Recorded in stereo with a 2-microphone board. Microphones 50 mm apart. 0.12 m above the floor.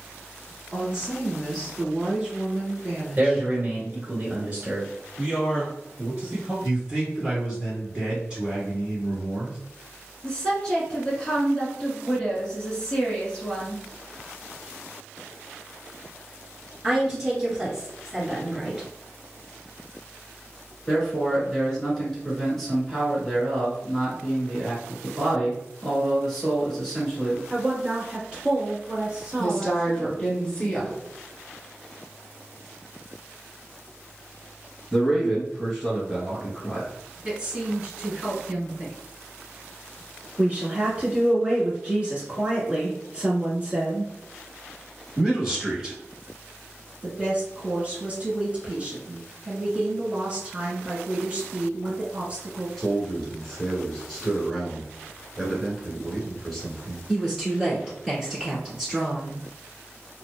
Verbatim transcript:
On saying this, the wise woman vanished. There they remained equally undisturbed. We are, what does he call? Do you think that I was then dead to agony and remorse? The subject of the conduct of widows is a serious one. I am to take your place, said Button-Bright. Therefore, there is nothing to prevent some power thereof not being the act of the body, although the soul is essentially... I would not have told what I saw. Miss Dyer didn't see it. The raven perched on a bough and cried. It seemed to help him think. We shall have to do away with Jesus quietly, someone said. Middle Street. The best course was to wait patiently and regain the lost time by greater speed when the obstacle... Soldiers and sailors stood around, evidently waiting for something. He was too late, thanks to Captain Strong.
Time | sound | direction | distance
0.7 | a woman speaking | 15° right (ahead or behind) | 1.5 m
3.2 | a man speaking | 35° right (ahead or behind) | 1.3 m
5.2 | a man speaking | 35° right (ahead or behind) | 1.6 m
6.6 | a man speaking | 15° right (ahead or behind) | 1.9 m
10.2 | a woman speaking | 20° left (ahead or behind) | 1.3 m
16.8 | a woman speaking | 10° right (ahead or behind) | 1.5 m
20.9 | a man speaking | centre (ahead or behind) | 1.5 m
27.5 | a woman speaking | 20° right (ahead or behind) | 1.2 m
29.4 | a woman speaking | 15° left (ahead or behind) | 1.4 m
34.9 | a man speaking | 5° left (ahead or behind) | 1.6 m
37.2 | a woman speaking | 15° right (ahead or behind) | 1.8 m
40.4 | a woman speaking | 30° right (ahead or behind) | 1.3 m
45.2 | a man speaking | 15° right (ahead or behind) | 1.0 m
47.0 | a woman speaking | 25° right (ahead or behind) | 1.9 m
52.8 | a man speaking | centre (ahead or behind) | 1.1 m
57.1 | a woman speaking | 10° right (ahead or behind) | 1.6 m